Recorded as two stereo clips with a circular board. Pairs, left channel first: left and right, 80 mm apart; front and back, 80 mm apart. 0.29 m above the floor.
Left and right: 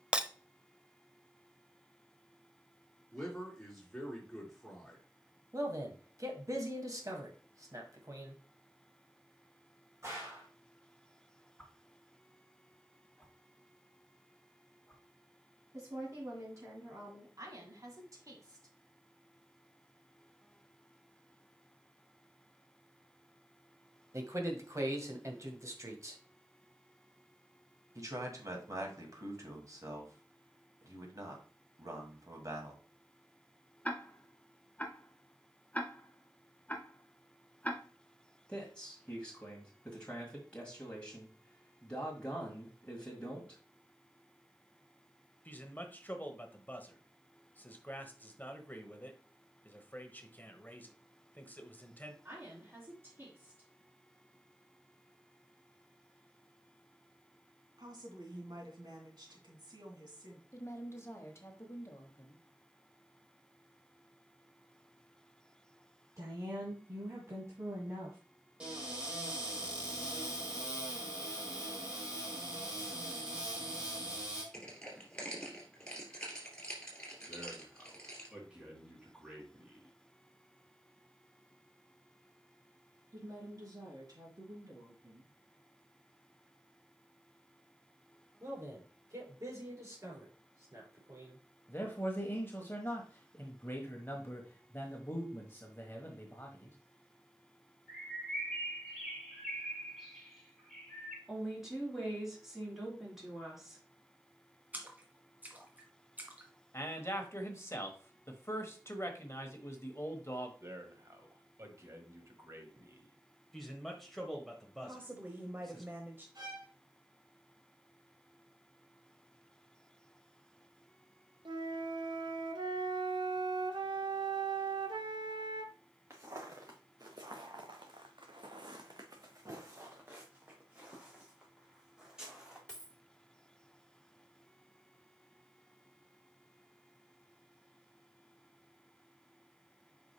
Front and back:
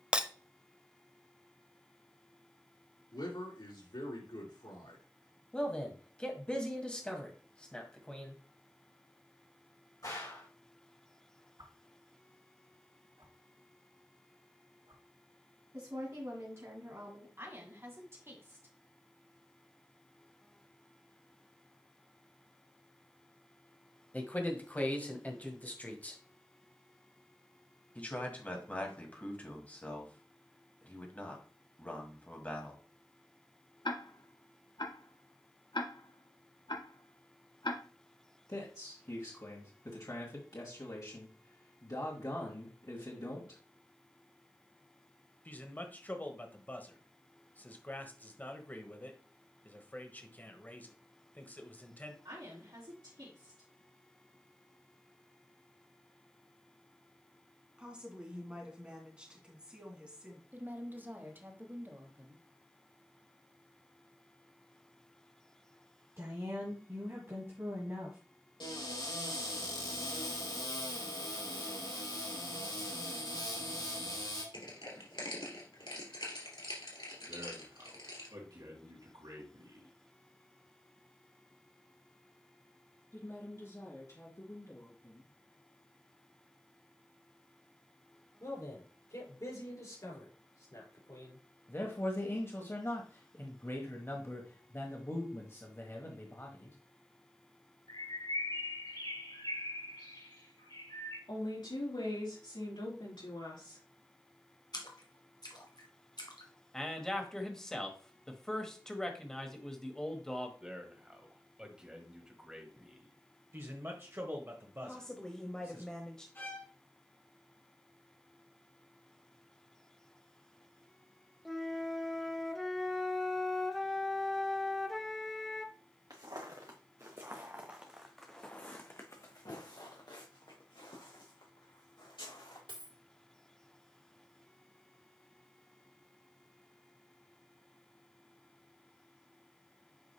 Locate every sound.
0.1 s breaking glass: 135° right, 0.5 m
3.1 s a man speaking: 5° left, 4 m
5.5 s a man speaking: 75° right, 1.9 m
10.0 s a gunshot: 40° right, 5.5 m
11.6 s a whoosh: 170° left, 2.5 m
15.7 s a woman speaking: 130° right, 2.5 m
17.4 s a woman speaking: 125° right, 2 m
24.1 s a man speaking: 65° right, 1.6 m
27.9 s a man speaking: 65° right, 2.0 m
33.9 s ticking: 20° left, 0.9 m
38.5 s a man speaking: 15° left, 1.9 m
45.5 s a man speaking: 45° left, 1.1 m
52.2 s a woman speaking: 145° right, 3 m
57.8 s a woman speaking: 105° right, 2.5 m
60.5 s a woman speaking: 125° left, 1.3 m
66.2 s a woman speaking: 130° right, 1.7 m
68.6 s a cupboard door: 15° right, 5 m
74.5 s crushing: 10° left, 3 m
77.3 s a man speaking: 165° right, 3 m
83.1 s a woman speaking: 55° right, 4 m
88.4 s a man speaking: 45° right, 5 m
91.7 s a man speaking: 40° left, 1.3 m
97.9 s a bird: straight ahead, 2.5 m
101.3 s a woman speaking: 5° right, 4.5 m
104.7 s a splash: 25° right, 1.6 m
106.7 s a man speaking: 80° left, 1.2 m
110.6 s a man speaking: 105° right, 1.5 m
113.5 s a man speaking: 175° left, 1.0 m
114.8 s a woman speaking: 70° right, 1.1 m
116.3 s a violin: 65° right, 1.8 m
121.5 s a flute: 90° right, 0.6 m
126.1 s footsteps: 140° right, 3 m; by 132.6 s 10° right, 5 m
132.7 s a dropped coin: 170° left, 2.5 m